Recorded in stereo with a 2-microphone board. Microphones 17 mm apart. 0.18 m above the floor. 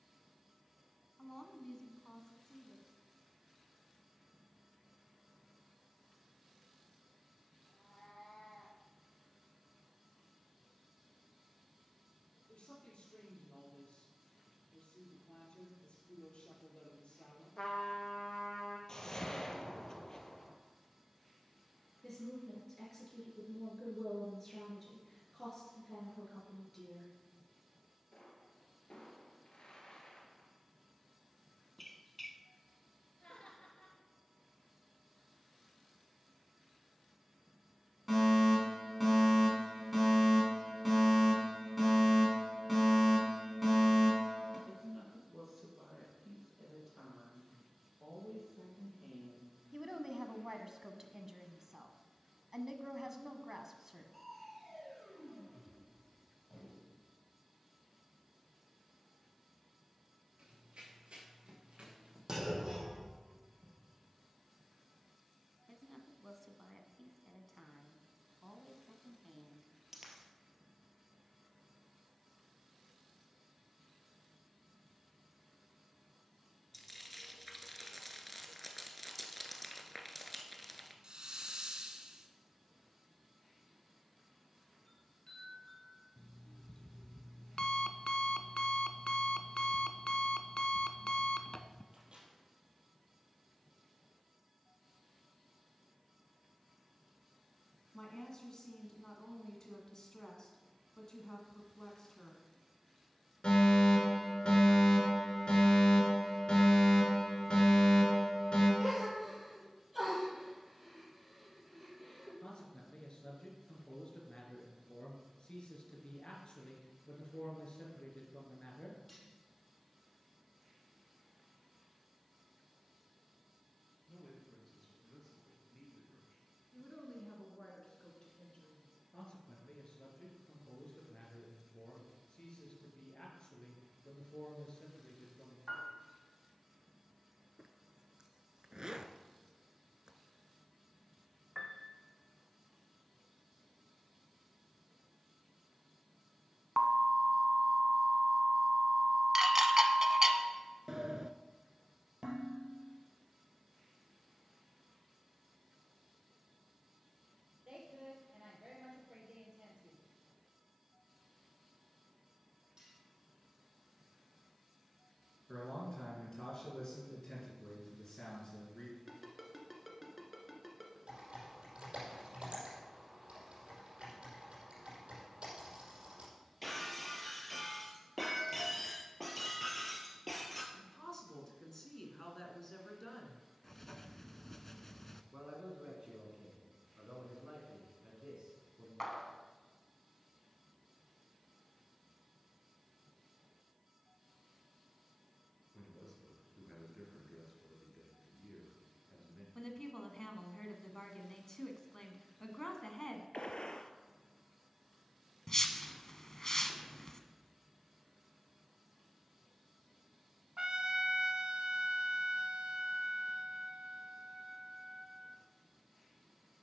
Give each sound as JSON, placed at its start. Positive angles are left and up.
{"t": 1.2, "sound": "a woman speaking", "side_deg": 35, "distance_m": 1.3}
{"t": 7.7, "sound": "a cat meowing", "side_deg": 65, "distance_m": 4.5}
{"t": 12.5, "sound": "a woman speaking", "side_deg": 70, "distance_m": 4.0}
{"t": 17.6, "sound": "a trumpet", "side_deg": 35, "distance_m": 1.9}
{"t": 18.9, "sound": "a whoosh", "side_deg": 35, "distance_m": 1.3}
{"t": 22.0, "sound": "a woman speaking", "side_deg": 10, "distance_m": 3.0}
{"t": 28.1, "sound": "a pop", "side_deg": 65, "distance_m": 3.0}
{"t": 31.8, "sound": "a squeak", "side_deg": 5, "distance_m": 0.7}
{"t": 33.2, "sound": "laughter", "side_deg": 65, "distance_m": 3.0}
{"t": 38.1, "sound": "a fire alarm", "side_deg": 0, "distance_m": 3.0}
{"t": 44.7, "sound": "a woman speaking", "side_deg": -10, "distance_m": 4.5}
{"t": 49.7, "sound": "a woman speaking", "side_deg": -25, "distance_m": 1.1}
{"t": 54.1, "sound": "crushing", "side_deg": -5, "distance_m": 5.5}
{"t": 60.4, "sound": "running footsteps", "side_deg": -80, "distance_m": 5.0}
{"t": 62.3, "sound": "a clunk", "side_deg": -35, "distance_m": 3.5}
{"t": 65.7, "sound": "a woman speaking", "side_deg": 5, "distance_m": 1.2}
{"t": 69.9, "sound": "a dropped coin", "side_deg": -15, "distance_m": 2.0}
{"t": 76.7, "sound": "frying", "side_deg": 5, "distance_m": 1.0}
{"t": 81.0, "sound": "a hiss", "side_deg": -50, "distance_m": 1.1}
{"t": 84.8, "sound": "a chime", "side_deg": 35, "distance_m": 4.5}
{"t": 86.2, "sound": "an alarm clock", "side_deg": 50, "distance_m": 0.6}
{"t": 91.9, "sound": "a microwave", "side_deg": -60, "distance_m": 3.5}
{"t": 97.9, "sound": "a woman speaking", "side_deg": 30, "distance_m": 1.7}
{"t": 103.4, "sound": "a fire alarm", "side_deg": 55, "distance_m": 4.0}
{"t": 108.8, "sound": "a gasp", "side_deg": -5, "distance_m": 5.0}
{"t": 112.4, "sound": "a man speaking", "side_deg": 60, "distance_m": 3.0}
{"t": 119.1, "sound": "cutlery clinking", "side_deg": 0, "distance_m": 3.5}
{"t": 124.1, "sound": "a man speaking", "side_deg": 15, "distance_m": 3.5}
{"t": 126.7, "sound": "a woman speaking", "side_deg": 50, "distance_m": 2.5}
{"t": 129.1, "sound": "a man speaking", "side_deg": 50, "distance_m": 3.0}
{"t": 135.7, "sound": "a piano", "side_deg": -10, "distance_m": 5.5}
{"t": 137.6, "sound": "a zipper", "side_deg": -45, "distance_m": 0.8}
{"t": 141.6, "sound": "a piano", "side_deg": -5, "distance_m": 1.6}
{"t": 146.8, "sound": "an alarm", "side_deg": -10, "distance_m": 1.2}
{"t": 149.3, "sound": "dishes clattering", "side_deg": -30, "distance_m": 0.9}
{"t": 150.9, "sound": "a sliding door", "side_deg": -30, "distance_m": 0.5}
{"t": 152.2, "sound": "dishes clattering", "side_deg": -55, "distance_m": 2.5}
{"t": 157.7, "sound": "a woman speaking", "side_deg": -60, "distance_m": 4.0}
{"t": 162.8, "sound": "cutlery clinking", "side_deg": -40, "distance_m": 4.0}
{"t": 165.5, "sound": "a man speaking", "side_deg": 35, "distance_m": 2.5}
{"t": 169.1, "sound": "a ringtone", "side_deg": -5, "distance_m": 1.7}
{"t": 171.1, "sound": "typing on a keyboard", "side_deg": -75, "distance_m": 5.5}
{"t": 176.6, "sound": "breaking glass", "side_deg": 5, "distance_m": 1.6}
{"t": 180.7, "sound": "a woman speaking", "side_deg": 20, "distance_m": 2.5}
{"t": 183.6, "sound": "writing", "side_deg": 20, "distance_m": 0.6}
{"t": 185.3, "sound": "a man speaking", "side_deg": -45, "distance_m": 2.0}
{"t": 189.0, "sound": "a clap", "side_deg": 20, "distance_m": 1.0}
{"t": 195.7, "sound": "a man speaking", "side_deg": 5, "distance_m": 3.5}
{"t": 199.6, "sound": "a woman speaking", "side_deg": 30, "distance_m": 1.3}
{"t": 203.3, "sound": "a gunshot", "side_deg": 65, "distance_m": 0.8}
{"t": 205.5, "sound": "a whoosh", "side_deg": 30, "distance_m": 0.9}
{"t": 210.6, "sound": "a trumpet", "side_deg": -50, "distance_m": 0.7}